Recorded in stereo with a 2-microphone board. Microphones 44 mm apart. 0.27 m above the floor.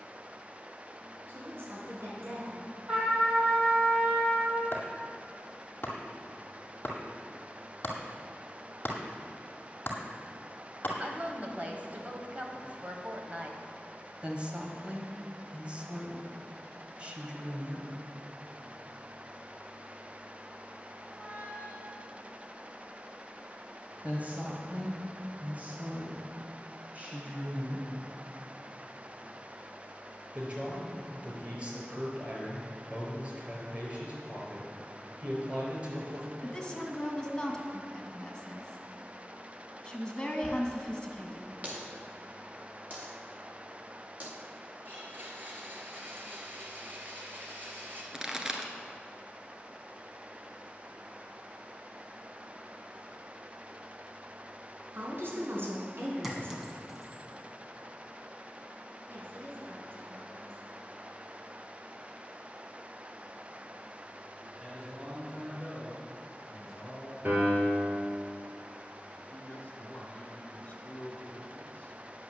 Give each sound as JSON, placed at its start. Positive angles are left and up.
{"t": 1.3, "sound": "a woman speaking", "side_deg": -60, "distance_m": 3.0}
{"t": 2.9, "sound": "a trumpet", "side_deg": -30, "distance_m": 4.0}
{"t": 4.7, "sound": "chopping", "side_deg": 45, "distance_m": 2.0}
{"t": 11.0, "sound": "a woman speaking", "side_deg": -35, "distance_m": 1.5}
{"t": 14.2, "sound": "a woman speaking", "side_deg": -25, "distance_m": 1.6}
{"t": 21.0, "sound": "a squeak", "side_deg": -40, "distance_m": 2.0}
{"t": 24.0, "sound": "a woman speaking", "side_deg": -35, "distance_m": 1.8}
{"t": 30.3, "sound": "a man speaking", "side_deg": -30, "distance_m": 4.0}
{"t": 36.4, "sound": "a woman speaking", "side_deg": 20, "distance_m": 1.8}
{"t": 40.4, "sound": "a dropped coin", "side_deg": -40, "distance_m": 3.0}
{"t": 44.9, "sound": "a blender", "side_deg": -50, "distance_m": 2.5}
{"t": 48.1, "sound": "a pop", "side_deg": -15, "distance_m": 1.1}
{"t": 54.9, "sound": "a woman speaking", "side_deg": -60, "distance_m": 3.0}
{"t": 56.2, "sound": "a clink", "side_deg": -5, "distance_m": 1.8}
{"t": 59.1, "sound": "a woman speaking", "side_deg": -55, "distance_m": 3.5}
{"t": 64.5, "sound": "a man speaking", "side_deg": -15, "distance_m": 3.0}
{"t": 67.2, "sound": "a piano", "side_deg": -50, "distance_m": 2.0}
{"t": 69.1, "sound": "a man speaking", "side_deg": 30, "distance_m": 1.2}